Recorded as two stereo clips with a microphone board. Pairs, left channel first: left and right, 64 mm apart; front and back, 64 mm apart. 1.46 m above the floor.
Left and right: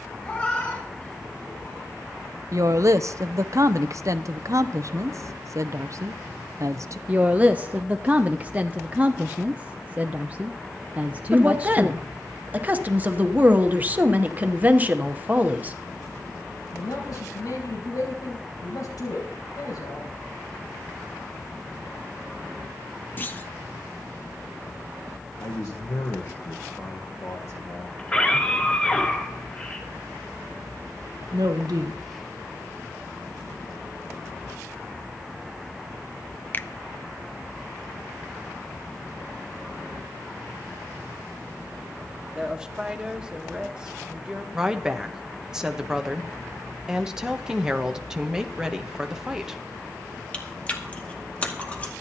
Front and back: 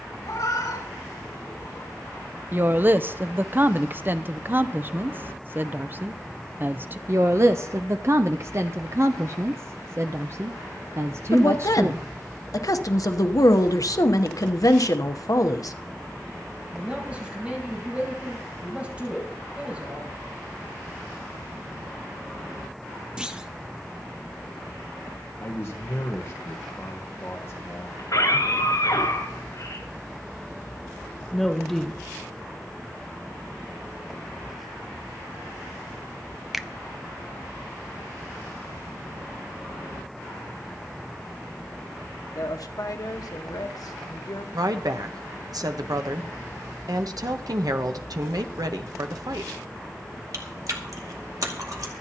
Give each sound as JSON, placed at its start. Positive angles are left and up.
{"t": 0.2, "sound": "a cat meowing", "azimuth_deg": 25, "distance_m": 4.5}
{"t": 2.5, "sound": "a woman speaking", "azimuth_deg": -120, "distance_m": 0.6}
{"t": 7.1, "sound": "a woman speaking", "azimuth_deg": -150, "distance_m": 0.6}
{"t": 11.3, "sound": "a woman speaking", "azimuth_deg": -25, "distance_m": 0.9}
{"t": 16.7, "sound": "a man speaking", "azimuth_deg": 110, "distance_m": 7.5}
{"t": 23.2, "sound": "a clunk", "azimuth_deg": 115, "distance_m": 0.8}
{"t": 25.4, "sound": "a man speaking", "azimuth_deg": 50, "distance_m": 1.3}
{"t": 28.0, "sound": "a scream", "azimuth_deg": 25, "distance_m": 4.0}
{"t": 31.2, "sound": "a woman speaking", "azimuth_deg": -85, "distance_m": 1.4}
{"t": 36.5, "sound": "a finger snap", "azimuth_deg": 100, "distance_m": 0.5}
{"t": 42.4, "sound": "a woman speaking", "azimuth_deg": -15, "distance_m": 1.3}
{"t": 44.5, "sound": "a woman speaking", "azimuth_deg": -170, "distance_m": 1.0}
{"t": 50.3, "sound": "chewing", "azimuth_deg": 160, "distance_m": 2.0}